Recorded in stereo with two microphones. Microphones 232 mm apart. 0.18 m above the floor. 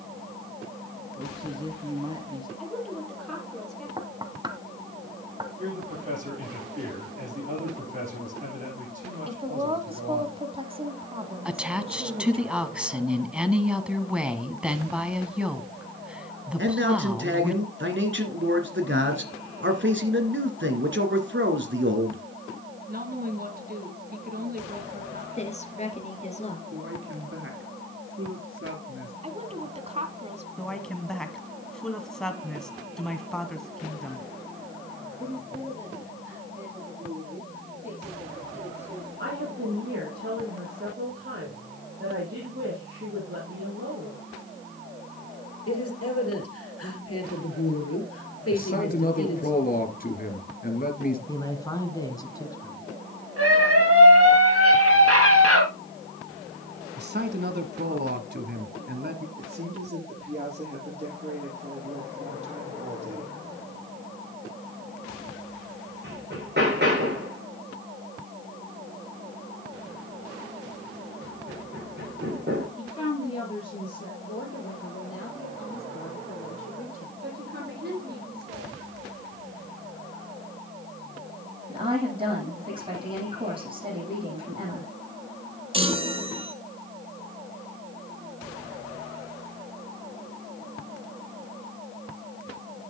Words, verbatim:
Looks as if you might be... I wonder what the cock was happening. Here the professor interfered, as the other professor was evidently too much puzzled. If the world is full of perplexing problems... Attached to the oxen in any other way than by a yoke, the and plow... And now Tintaggon, thine ancient lords the gods, are facing a new thing which overthrows the old. Not knowing what to do, he could only wait for this, reckoning his luck. So I came back, full of sadness. I wonder what the cock was. So I came back, full of sadness, to my father's kingdom. I have been near telling her several times that I did wish she would let me alone. It is evident, half-panted the Boolooroo, facing his another prologue to him, and let me... He lay five days at Titcombe. Recite another prologue to him, and let me... It seemed as if the piazza had been decorated for a real part-time holiday. He found the others who slept more directly than now they promised God for when she returned. But to comprehend me, he said... I have done with expecting any course of steady reading from Emma.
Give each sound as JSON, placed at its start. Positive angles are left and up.
{"t": 1.2, "sound": "a man speaking", "side_deg": -20, "distance_m": 1.7}
{"t": 2.6, "sound": "a woman speaking", "side_deg": 0, "distance_m": 6.0}
{"t": 4.0, "sound": "knocking", "side_deg": -15, "distance_m": 1.3}
{"t": 5.6, "sound": "a man speaking", "side_deg": -30, "distance_m": 9.0}
{"t": 9.3, "sound": "a woman speaking", "side_deg": -25, "distance_m": 1.1}
{"t": 11.4, "sound": "a woman speaking", "side_deg": -5, "distance_m": 1.1}
{"t": 16.6, "sound": "a man speaking", "side_deg": -50, "distance_m": 2.5}
{"t": 22.9, "sound": "a woman speaking", "side_deg": -40, "distance_m": 2.0}
{"t": 25.4, "sound": "a woman speaking", "side_deg": 25, "distance_m": 2.5}
{"t": 26.7, "sound": "a man speaking", "side_deg": -55, "distance_m": 2.5}
{"t": 29.2, "sound": "a woman speaking", "side_deg": -25, "distance_m": 1.1}
{"t": 30.6, "sound": "a man speaking", "side_deg": 0, "distance_m": 1.7}
{"t": 35.2, "sound": "a woman speaking", "side_deg": -10, "distance_m": 6.5}
{"t": 39.2, "sound": "a woman speaking", "side_deg": -40, "distance_m": 6.0}
{"t": 45.7, "sound": "a woman speaking", "side_deg": 70, "distance_m": 3.5}
{"t": 48.5, "sound": "a man speaking", "side_deg": 35, "distance_m": 2.5}
{"t": 51.3, "sound": "a man speaking", "side_deg": 15, "distance_m": 2.0}
{"t": 53.4, "sound": "a scream", "side_deg": -70, "distance_m": 4.5}
{"t": 57.0, "sound": "a man speaking", "side_deg": -45, "distance_m": 1.4}
{"t": 59.4, "sound": "a woman speaking", "side_deg": -25, "distance_m": 8.0}
{"t": 66.0, "sound": "hammering", "side_deg": -45, "distance_m": 7.0}
{"t": 72.8, "sound": "a woman speaking", "side_deg": 25, "distance_m": 4.5}
{"t": 74.2, "sound": "a woman speaking", "side_deg": 55, "distance_m": 4.5}
{"t": 77.2, "sound": "a woman speaking", "side_deg": -40, "distance_m": 8.0}
{"t": 81.7, "sound": "a woman speaking", "side_deg": -20, "distance_m": 8.0}
{"t": 85.7, "sound": "a chime", "side_deg": -25, "distance_m": 1.2}